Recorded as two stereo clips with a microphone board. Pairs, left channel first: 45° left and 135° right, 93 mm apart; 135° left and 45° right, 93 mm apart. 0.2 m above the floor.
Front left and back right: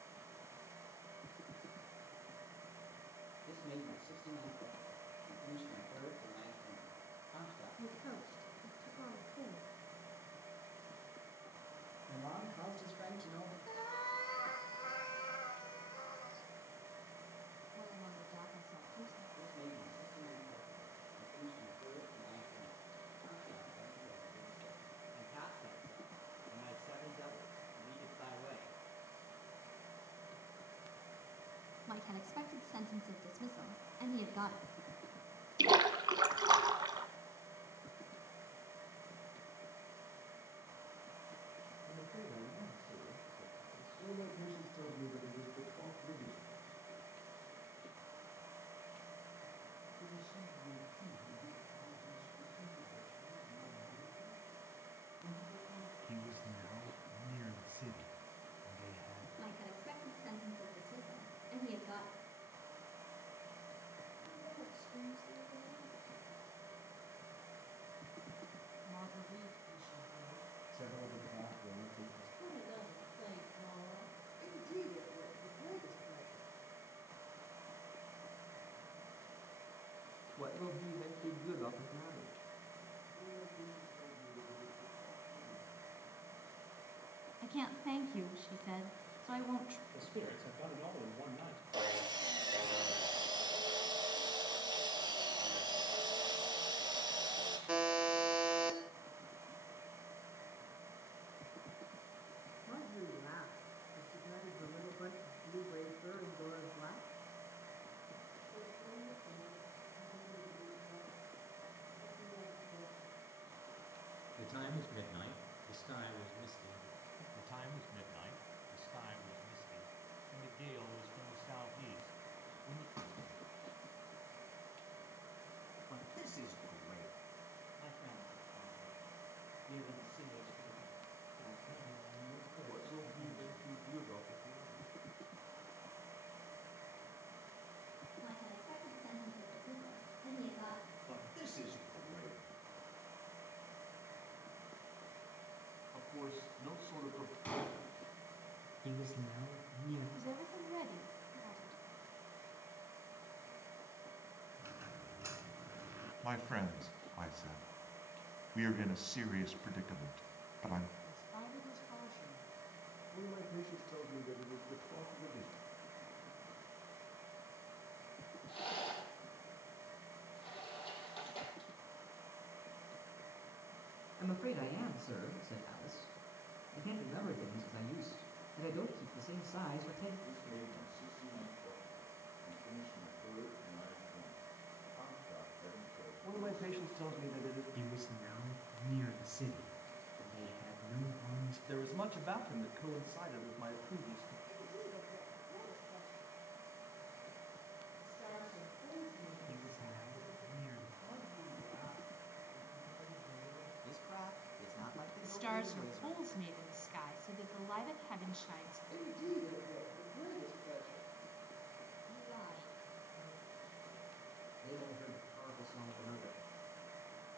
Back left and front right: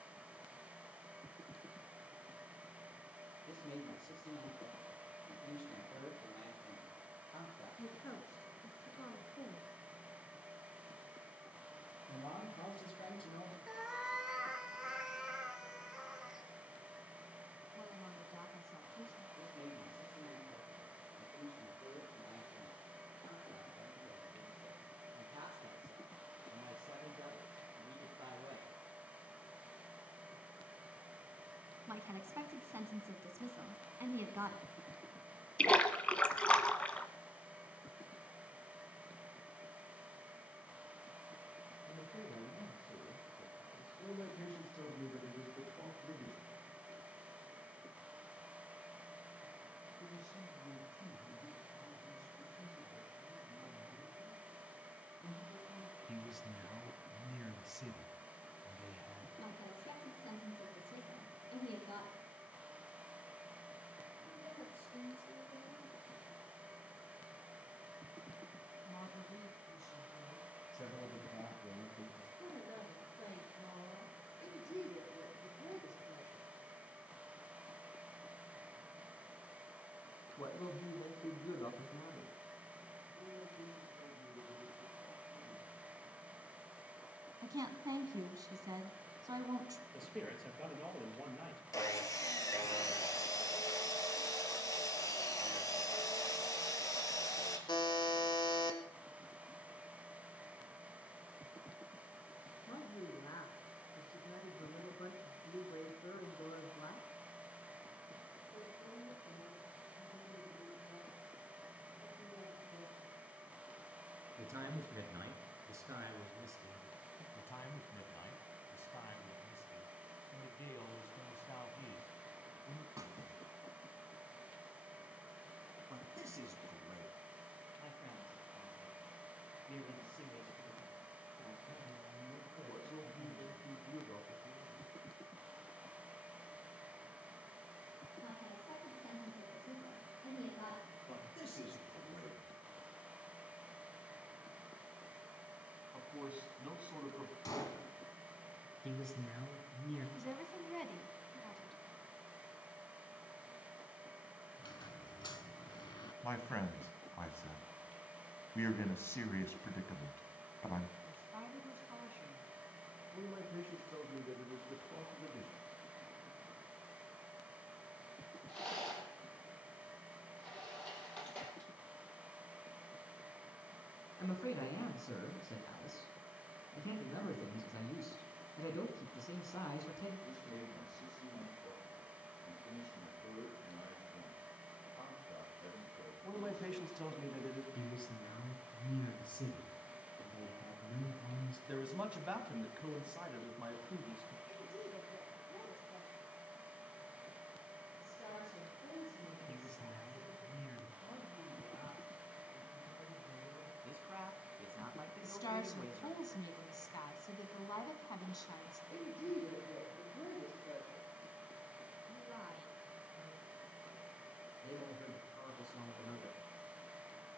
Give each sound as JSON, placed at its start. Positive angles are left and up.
{"t": 3.5, "sound": "a man speaking", "azimuth_deg": 65, "distance_m": 5.0}
{"t": 7.8, "sound": "a woman speaking", "azimuth_deg": 80, "distance_m": 2.0}
{"t": 12.1, "sound": "a man speaking", "azimuth_deg": 130, "distance_m": 4.0}
{"t": 13.7, "sound": "a cat meowing", "azimuth_deg": 35, "distance_m": 1.3}
{"t": 17.7, "sound": "a woman speaking", "azimuth_deg": -145, "distance_m": 1.9}
{"t": 19.4, "sound": "a man speaking", "azimuth_deg": 65, "distance_m": 7.0}
{"t": 25.1, "sound": "a man speaking", "azimuth_deg": -25, "distance_m": 2.5}
{"t": 31.9, "sound": "a woman speaking", "azimuth_deg": -100, "distance_m": 1.6}
{"t": 35.6, "sound": "a splash", "azimuth_deg": -150, "distance_m": 0.8}
{"t": 41.9, "sound": "a man speaking", "azimuth_deg": 160, "distance_m": 3.5}
{"t": 44.0, "sound": "a man speaking", "azimuth_deg": 60, "distance_m": 3.0}
{"t": 50.0, "sound": "a man speaking", "azimuth_deg": 80, "distance_m": 7.0}
{"t": 56.1, "sound": "a man speaking", "azimuth_deg": -120, "distance_m": 1.0}
{"t": 59.4, "sound": "a woman speaking", "azimuth_deg": 145, "distance_m": 4.0}
{"t": 64.3, "sound": "a woman speaking", "azimuth_deg": 65, "distance_m": 4.5}
{"t": 68.8, "sound": "a woman speaking", "azimuth_deg": 155, "distance_m": 1.3}
{"t": 70.7, "sound": "a man speaking", "azimuth_deg": -175, "distance_m": 4.5}
{"t": 72.4, "sound": "a woman speaking", "azimuth_deg": 70, "distance_m": 3.5}
{"t": 74.4, "sound": "a woman speaking", "azimuth_deg": 90, "distance_m": 1.9}
{"t": 80.4, "sound": "a man speaking", "azimuth_deg": 115, "distance_m": 1.5}
{"t": 83.1, "sound": "a man speaking", "azimuth_deg": 120, "distance_m": 9.0}
{"t": 87.4, "sound": "a woman speaking", "azimuth_deg": -65, "distance_m": 1.4}
{"t": 89.9, "sound": "a man speaking", "azimuth_deg": -135, "distance_m": 3.5}
{"t": 91.7, "sound": "sawing", "azimuth_deg": -170, "distance_m": 1.6}
{"t": 97.7, "sound": "a buzzer", "azimuth_deg": 150, "distance_m": 1.1}
{"t": 102.7, "sound": "a man speaking", "azimuth_deg": 100, "distance_m": 2.0}
{"t": 108.5, "sound": "a woman speaking", "azimuth_deg": 105, "distance_m": 6.0}
{"t": 114.4, "sound": "a man speaking", "azimuth_deg": 10, "distance_m": 2.5}
{"t": 117.3, "sound": "a man speaking", "azimuth_deg": 165, "distance_m": 1.3}
{"t": 123.0, "sound": "a squeak", "azimuth_deg": -90, "distance_m": 0.5}
{"t": 125.9, "sound": "a man speaking", "azimuth_deg": -5, "distance_m": 2.0}
{"t": 127.8, "sound": "a man speaking", "azimuth_deg": 60, "distance_m": 4.5}
{"t": 132.7, "sound": "a man speaking", "azimuth_deg": 140, "distance_m": 1.5}
{"t": 138.2, "sound": "a woman speaking", "azimuth_deg": 95, "distance_m": 9.0}
{"t": 141.1, "sound": "a man speaking", "azimuth_deg": 130, "distance_m": 6.0}
{"t": 145.9, "sound": "a man speaking", "azimuth_deg": -100, "distance_m": 1.8}
{"t": 147.4, "sound": "a gunshot", "azimuth_deg": 110, "distance_m": 1.5}
{"t": 148.8, "sound": "a man speaking", "azimuth_deg": -140, "distance_m": 2.5}
{"t": 150.2, "sound": "a woman speaking", "azimuth_deg": -135, "distance_m": 1.5}
{"t": 154.6, "sound": "a squeak", "azimuth_deg": 170, "distance_m": 0.5}
{"t": 156.2, "sound": "a man speaking", "azimuth_deg": 145, "distance_m": 1.1}
{"t": 161.0, "sound": "a woman speaking", "azimuth_deg": 20, "distance_m": 1.9}
{"t": 163.1, "sound": "a man speaking", "azimuth_deg": 20, "distance_m": 3.0}
{"t": 168.5, "sound": "a rattle", "azimuth_deg": 60, "distance_m": 5.0}
{"t": 174.2, "sound": "a man speaking", "azimuth_deg": 90, "distance_m": 2.5}
{"t": 180.2, "sound": "a man speaking", "azimuth_deg": 90, "distance_m": 6.0}
{"t": 186.2, "sound": "a man speaking", "azimuth_deg": -115, "distance_m": 1.4}
{"t": 187.8, "sound": "a man speaking", "azimuth_deg": 140, "distance_m": 2.5}
{"t": 191.7, "sound": "a man speaking", "azimuth_deg": -100, "distance_m": 1.1}
{"t": 194.5, "sound": "a woman speaking", "azimuth_deg": -150, "distance_m": 2.0}
{"t": 198.0, "sound": "a woman speaking", "azimuth_deg": 95, "distance_m": 6.5}
{"t": 199.5, "sound": "a man speaking", "azimuth_deg": -160, "distance_m": 1.5}
{"t": 201.0, "sound": "a man speaking", "azimuth_deg": 165, "distance_m": 4.5}
{"t": 203.8, "sound": "a man speaking", "azimuth_deg": 20, "distance_m": 1.6}
{"t": 205.2, "sound": "a woman speaking", "azimuth_deg": 120, "distance_m": 1.3}
{"t": 208.9, "sound": "a woman speaking", "azimuth_deg": 70, "distance_m": 6.5}
{"t": 212.1, "sound": "a woman speaking", "azimuth_deg": 35, "distance_m": 2.0}
{"t": 214.6, "sound": "a man speaking", "azimuth_deg": 85, "distance_m": 3.0}